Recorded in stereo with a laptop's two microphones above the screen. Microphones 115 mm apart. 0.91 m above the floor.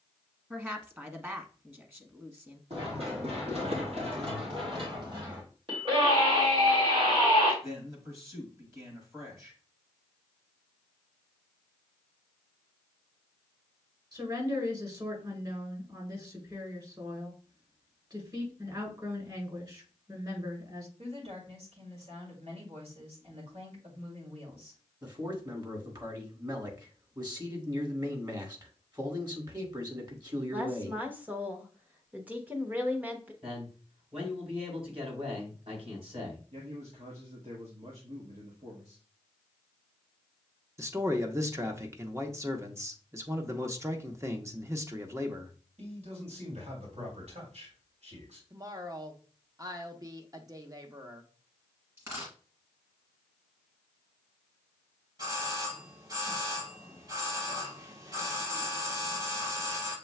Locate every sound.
0.5 s a woman speaking: 20° right (ahead or behind), 1.2 m
2.7 s running footsteps: 55° right (ahead or behind), 2.5 m; by 5.4 s 35° right (ahead or behind), 2 m
5.7 s a scream: 55° right (ahead or behind), 2 m
7.6 s a man speaking: 25° right (ahead or behind), 1.5 m
14.1 s a woman speaking: 40° right (ahead or behind), 2.5 m
21.0 s a woman speaking: 70° right (ahead or behind), 2 m
25.0 s a man speaking: 35° right (ahead or behind), 2.0 m
30.5 s a woman speaking: 15° right (ahead or behind), 0.8 m
33.4 s a man speaking: 60° right (ahead or behind), 3.5 m
36.5 s a man speaking: 70° right (ahead or behind), 1.1 m
40.8 s a man speaking: 25° right (ahead or behind), 0.8 m
45.8 s a man speaking: 75° right (ahead or behind), 3 m
48.5 s a woman speaking: 35° right (ahead or behind), 0.9 m
52.0 s a dropped coin: 20° right (ahead or behind), 1.7 m
55.2 s a doorbell: 35° right (ahead or behind), 3 m